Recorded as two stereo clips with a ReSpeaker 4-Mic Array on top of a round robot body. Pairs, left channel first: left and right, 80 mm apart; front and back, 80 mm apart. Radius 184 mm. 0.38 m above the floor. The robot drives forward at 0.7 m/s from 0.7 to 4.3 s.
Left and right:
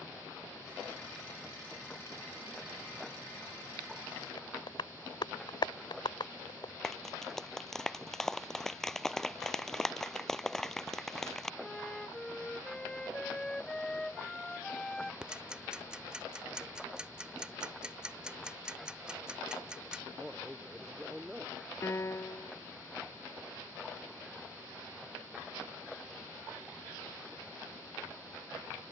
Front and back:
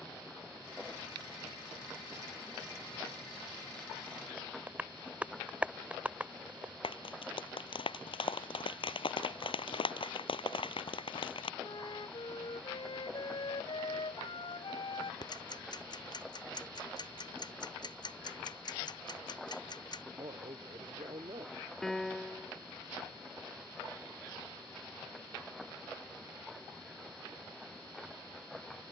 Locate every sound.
4.4 s tapping: 110° left
6.8 s a clap: 5° left
11.6 s a flute: 10° left
15.2 s ticking: 10° right
20.2 s a man speaking: 175° right
21.8 s a piano: 85° left